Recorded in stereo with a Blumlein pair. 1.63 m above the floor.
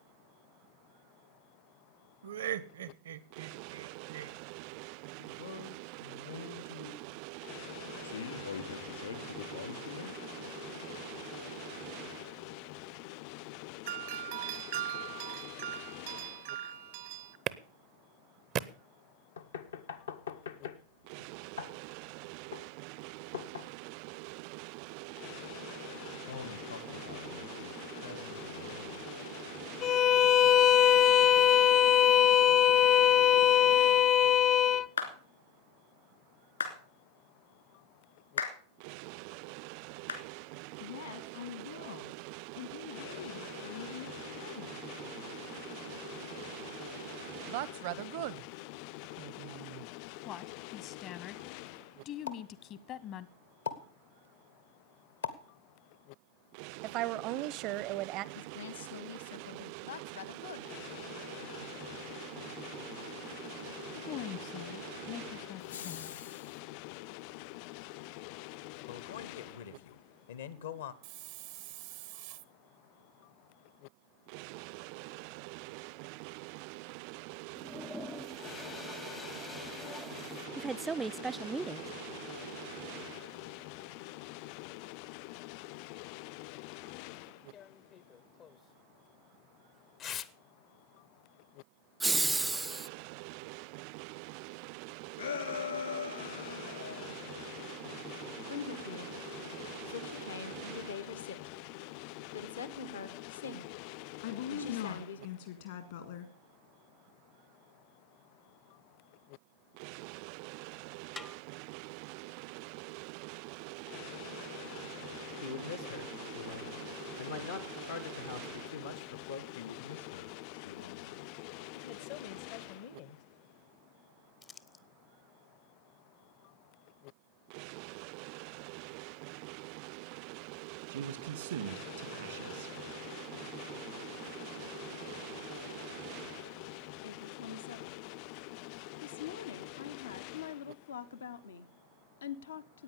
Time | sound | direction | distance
2.2 | laughter | 65° right | 1.1 m
5.2 | a man speaking | 70° left | 1.6 m
7.8 | a man speaking | 70° left | 3 m
13.9 | a doorbell | 55° right | 1.1 m
17.5 | a clap | 35° right | 0.7 m
19.4 | knocking | 65° left | 1.0 m
26.2 | a man speaking | 70° left | 2.0 m
29.8 | a violin | 30° left | 0.6 m
35.0 | a clap | 70° left | 2.5 m
40.8 | a woman speaking | 60° left | 1.8 m
47.5 | a woman speaking | 50° right | 1.0 m
50.2 | a woman speaking | 35° left | 1.0 m
52.3 | a pop | 70° left | 1.4 m
56.8 | a woman speaking | 40° right | 0.9 m
58.4 | a woman speaking | 65° left | 1.7 m
59.8 | a woman speaking | 65° left | 1.6 m
64.0 | a woman speaking | 40° left | 1.1 m
65.6 | laughter | 60° left | 0.9 m
68.9 | a man speaking | 60° left | 1.2 m
71.0 | a hiss | 50° right | 0.8 m
77.5 | a toilet flushing | 10° left | 0.8 m
80.6 | a woman speaking | 10° right | 0.5 m
87.5 | tearing paper | 30° left | 0.8 m
92.0 | laughter | 5° right | 0.6 m
95.2 | a shout | 65° left | 2.5 m
98.5 | a woman speaking | 65° left | 1.1 m
104.2 | a woman speaking | 60° left | 1.7 m
111.2 | a snare drum | 15° left | 0.8 m
115.4 | a man speaking | 70° left | 1.2 m
119.5 | a man speaking | 70° left | 2 m
121.8 | a woman speaking | 55° left | 1.1 m
124.4 | crumpling | 20° left | 0.8 m
130.9 | a man speaking | 70° right | 1.7 m
137.0 | a woman speaking | 65° left | 0.8 m